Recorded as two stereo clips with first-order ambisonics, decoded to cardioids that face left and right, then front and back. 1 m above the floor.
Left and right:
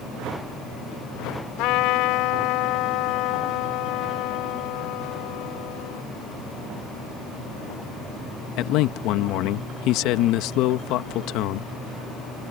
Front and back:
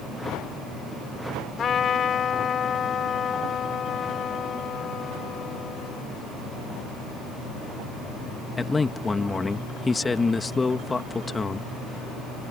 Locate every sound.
1.6 s a trumpet: 60° left
8.6 s a man speaking: 75° left